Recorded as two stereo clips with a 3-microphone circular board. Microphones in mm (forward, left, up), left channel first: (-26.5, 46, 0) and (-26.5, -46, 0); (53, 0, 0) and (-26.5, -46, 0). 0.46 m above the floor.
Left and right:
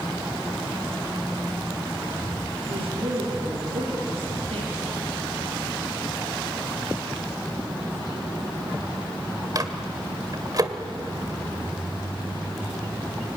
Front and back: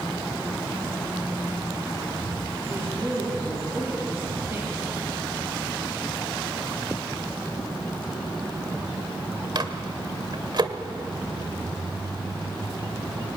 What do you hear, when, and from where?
2.7 s a woman speaking: 85° right, 9 m
9.6 s a microwave: 130° right, 1.8 m